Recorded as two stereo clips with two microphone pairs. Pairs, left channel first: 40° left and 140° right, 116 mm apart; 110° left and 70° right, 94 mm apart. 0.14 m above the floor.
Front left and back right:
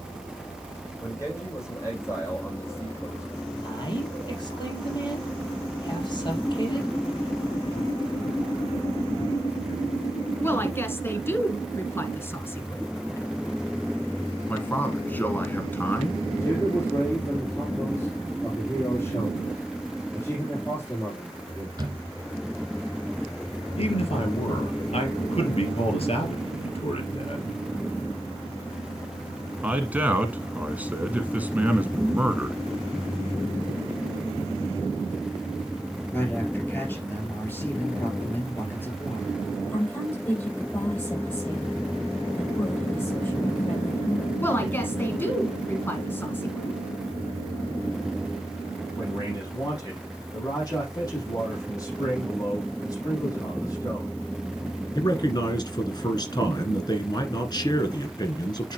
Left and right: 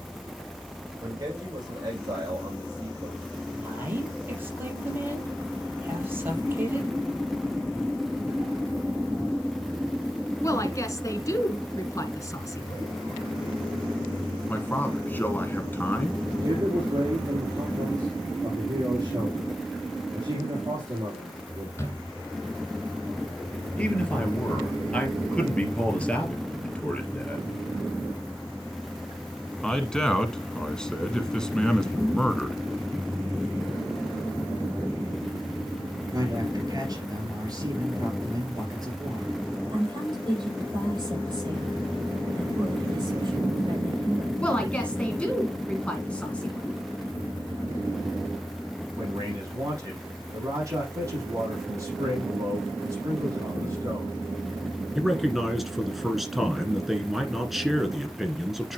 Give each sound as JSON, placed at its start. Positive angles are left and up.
{"t": 1.0, "sound": "a man speaking", "azimuth_deg": -25, "distance_m": 7.5}
{"t": 3.5, "sound": "a woman speaking", "azimuth_deg": -5, "distance_m": 4.0}
{"t": 10.4, "sound": "a woman speaking", "azimuth_deg": 95, "distance_m": 1.3}
{"t": 14.5, "sound": "a man speaking", "azimuth_deg": 85, "distance_m": 1.2}
{"t": 16.4, "sound": "a man speaking", "azimuth_deg": -30, "distance_m": 3.0}
{"t": 21.8, "sound": "a drawer", "azimuth_deg": 170, "distance_m": 3.0}
{"t": 23.8, "sound": "a man speaking", "azimuth_deg": 35, "distance_m": 3.0}
{"t": 29.6, "sound": "a man speaking", "azimuth_deg": 175, "distance_m": 1.2}
{"t": 36.1, "sound": "a man speaking", "azimuth_deg": -30, "distance_m": 3.0}
{"t": 39.7, "sound": "a woman speaking", "azimuth_deg": -35, "distance_m": 5.5}
{"t": 44.4, "sound": "a woman speaking", "azimuth_deg": 55, "distance_m": 1.5}
{"t": 49.0, "sound": "a man speaking", "azimuth_deg": -15, "distance_m": 6.5}
{"t": 55.0, "sound": "a man speaking", "azimuth_deg": 15, "distance_m": 1.4}